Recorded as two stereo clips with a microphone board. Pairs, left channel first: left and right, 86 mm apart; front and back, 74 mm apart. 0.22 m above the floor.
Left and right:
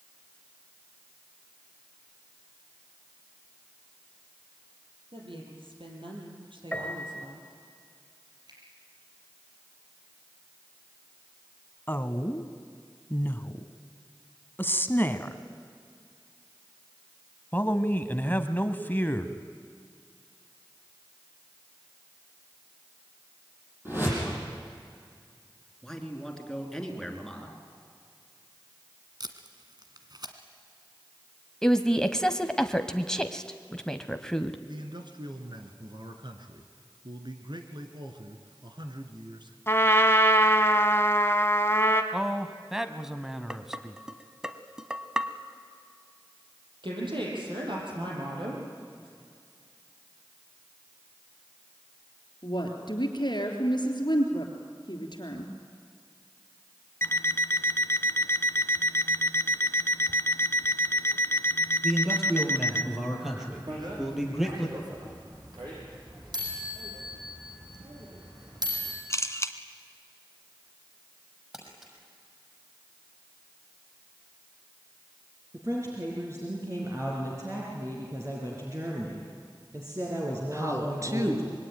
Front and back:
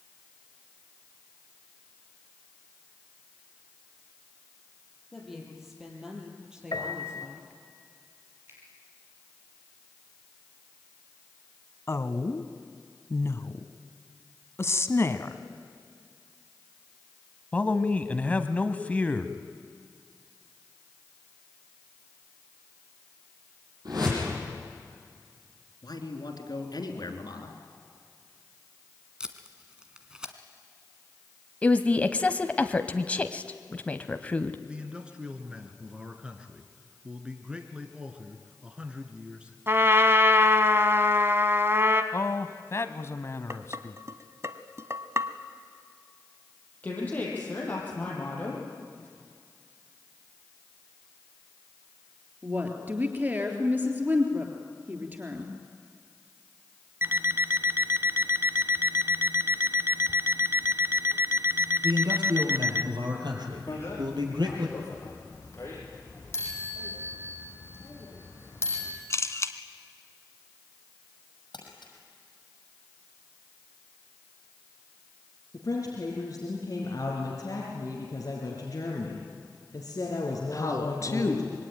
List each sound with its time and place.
5.1 s a woman speaking: 90° right, 6 m; by 7.6 s 110° right, 3.5 m
6.7 s a piano: 15° left, 3.5 m
8.5 s a finger snap: 125° right, 6.5 m
11.9 s a woman speaking: 35° left, 1.3 m
17.5 s a man speaking: 50° left, 1.2 m
23.9 s a whoosh: 155° right, 8.5 m
25.8 s a man speaking: 5° left, 3.5 m
29.2 s tape being pulled: 100° right, 1.7 m
31.6 s a woman speaking: 20° left, 0.9 m
34.7 s a man speaking: 105° right, 2.5 m
39.7 s a trumpet: 140° left, 1.3 m
42.1 s a man speaking: 10° right, 1.3 m
43.5 s dishes clattering: 170° right, 1.2 m
46.8 s a woman speaking: 70° right, 7.5 m
52.4 s a woman speaking: 115° left, 3.5 m
57.0 s an alarm clock: 140° left, 1.0 m
61.8 s a man speaking: 175° right, 5.5 m
63.7 s a bicycle bell: 55° right, 6.5 m
69.1 s a camera shutter: 40° left, 1.3 m
71.5 s crumpling: 10° right, 6 m
75.5 s a woman speaking: 35° right, 4 m
80.5 s a woman speaking: 40° right, 3 m